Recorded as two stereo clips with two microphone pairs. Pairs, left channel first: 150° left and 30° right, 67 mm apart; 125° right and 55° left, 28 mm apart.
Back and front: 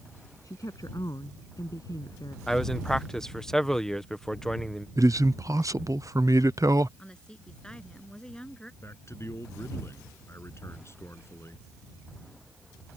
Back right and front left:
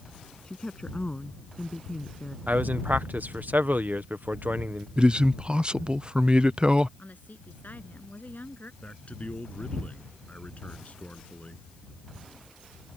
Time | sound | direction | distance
0.4 | a woman speaking | 175° left | ?
2.5 | a man speaking | 65° left | ?
5.0 | a man speaking | 5° left | ?
7.0 | a woman speaking | 135° right | ?
8.8 | a man speaking | 165° right | ?